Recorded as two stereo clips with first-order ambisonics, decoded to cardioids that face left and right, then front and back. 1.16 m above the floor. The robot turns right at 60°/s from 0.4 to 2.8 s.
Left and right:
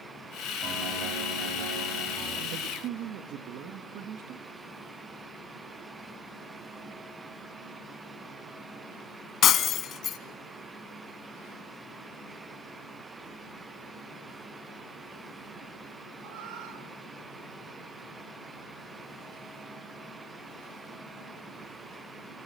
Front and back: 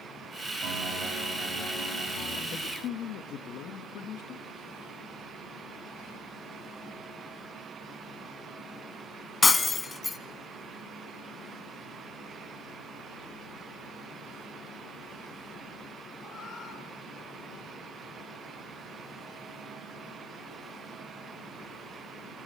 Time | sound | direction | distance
0.6 | a piano | 140° right | 8 m
2.5 | a man speaking | 65° right | 1.4 m
9.4 | breaking glass | 75° left | 1.3 m
16.2 | a cat meowing | 70° right | 7 m